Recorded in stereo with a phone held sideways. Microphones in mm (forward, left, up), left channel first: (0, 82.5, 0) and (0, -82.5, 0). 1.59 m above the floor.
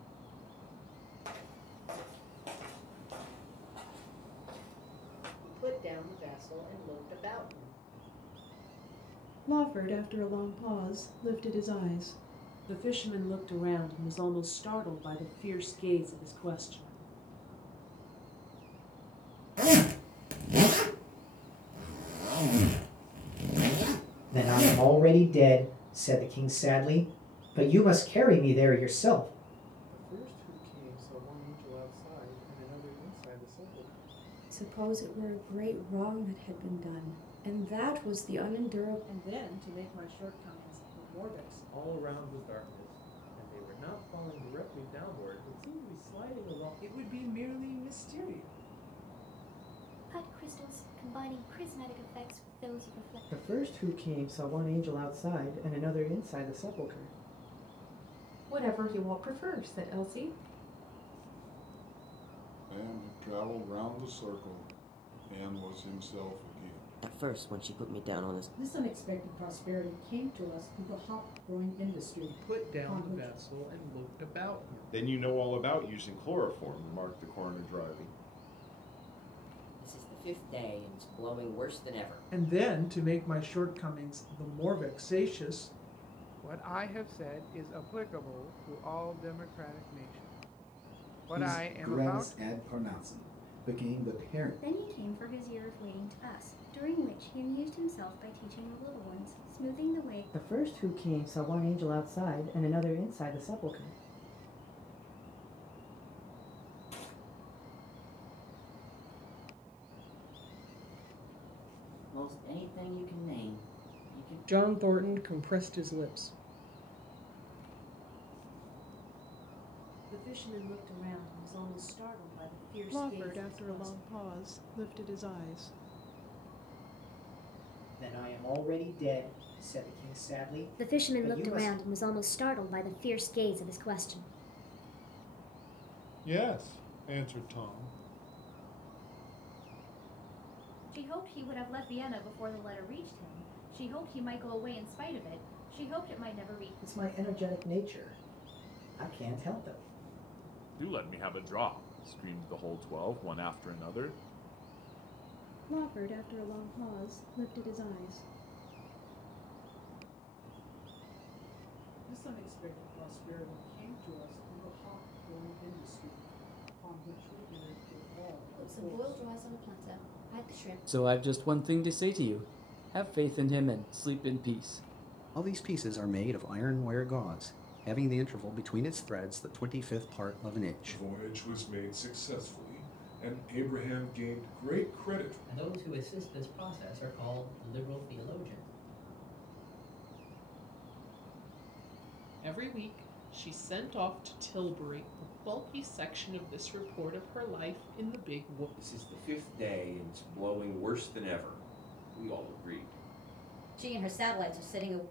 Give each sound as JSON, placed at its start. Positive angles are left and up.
{"t": 1.2, "sound": "footsteps", "side_deg": -50, "distance_m": 2.5}
{"t": 5.4, "sound": "a woman speaking", "side_deg": -50, "distance_m": 3.5}
{"t": 9.5, "sound": "a woman speaking", "side_deg": 60, "distance_m": 1.0}
{"t": 12.7, "sound": "a woman speaking", "side_deg": 35, "distance_m": 1.5}
{"t": 19.6, "sound": "a zipper", "side_deg": -55, "distance_m": 1.3}
{"t": 24.3, "sound": "a man speaking", "side_deg": 45, "distance_m": 1.8}
{"t": 29.9, "sound": "a man speaking", "side_deg": -60, "distance_m": 2.0}
{"t": 34.5, "sound": "a woman speaking", "side_deg": -60, "distance_m": 1.1}
{"t": 39.1, "sound": "a woman speaking", "side_deg": -30, "distance_m": 2.0}
{"t": 41.7, "sound": "a man speaking", "side_deg": 85, "distance_m": 0.8}
{"t": 46.8, "sound": "a woman speaking", "side_deg": -55, "distance_m": 2.0}
{"t": 50.1, "sound": "a woman speaking", "side_deg": -10, "distance_m": 1.9}
{"t": 53.3, "sound": "a man speaking", "side_deg": -15, "distance_m": 1.5}
{"t": 58.5, "sound": "a woman speaking", "side_deg": -25, "distance_m": 1.8}
{"t": 62.7, "sound": "a man speaking", "side_deg": -40, "distance_m": 1.3}
{"t": 67.0, "sound": "a man speaking", "side_deg": -35, "distance_m": 0.5}
{"t": 68.6, "sound": "a woman speaking", "side_deg": -65, "distance_m": 2.0}
{"t": 72.3, "sound": "a woman speaking", "side_deg": -80, "distance_m": 0.9}
{"t": 74.9, "sound": "a man speaking", "side_deg": 45, "distance_m": 0.8}
{"t": 79.8, "sound": "a man speaking", "side_deg": 30, "distance_m": 1.3}
{"t": 82.3, "sound": "a woman speaking", "side_deg": 5, "distance_m": 1.3}
{"t": 86.4, "sound": "a man speaking", "side_deg": 5, "distance_m": 0.5}
{"t": 91.4, "sound": "a man speaking", "side_deg": -75, "distance_m": 1.6}
{"t": 94.6, "sound": "a woman speaking", "side_deg": 70, "distance_m": 1.4}
{"t": 100.3, "sound": "a man speaking", "side_deg": 15, "distance_m": 1.1}
{"t": 106.9, "sound": "crushing", "side_deg": 40, "distance_m": 1.5}
{"t": 112.1, "sound": "a man speaking", "side_deg": 75, "distance_m": 2.5}
{"t": 114.5, "sound": "a woman speaking", "side_deg": -65, "distance_m": 0.7}
{"t": 120.1, "sound": "a woman speaking", "side_deg": -60, "distance_m": 1.9}
{"t": 122.9, "sound": "a woman speaking", "side_deg": 0, "distance_m": 0.6}
{"t": 128.0, "sound": "a man speaking", "side_deg": 75, "distance_m": 3.0}
{"t": 130.8, "sound": "a woman speaking", "side_deg": 65, "distance_m": 0.9}
{"t": 136.2, "sound": "a man speaking", "side_deg": 50, "distance_m": 0.8}
{"t": 140.9, "sound": "a woman speaking", "side_deg": 10, "distance_m": 2.0}
{"t": 146.8, "sound": "a man speaking", "side_deg": -35, "distance_m": 1.8}
{"t": 150.8, "sound": "a man speaking", "side_deg": 25, "distance_m": 0.6}
{"t": 155.7, "sound": "a woman speaking", "side_deg": 65, "distance_m": 0.6}
{"t": 162.1, "sound": "a woman speaking", "side_deg": 40, "distance_m": 3.0}
{"t": 168.6, "sound": "a woman speaking", "side_deg": -60, "distance_m": 1.4}
{"t": 170.9, "sound": "a man speaking", "side_deg": -25, "distance_m": 0.6}
{"t": 175.3, "sound": "a man speaking", "side_deg": 5, "distance_m": 0.7}
{"t": 180.9, "sound": "a man speaking", "side_deg": 55, "distance_m": 2.5}
{"t": 185.5, "sound": "a man speaking", "side_deg": 60, "distance_m": 4.0}
{"t": 192.4, "sound": "a woman speaking", "side_deg": -45, "distance_m": 1.1}
{"t": 198.8, "sound": "a man speaking", "side_deg": -65, "distance_m": 2.5}
{"t": 203.8, "sound": "a woman speaking", "side_deg": -55, "distance_m": 1.8}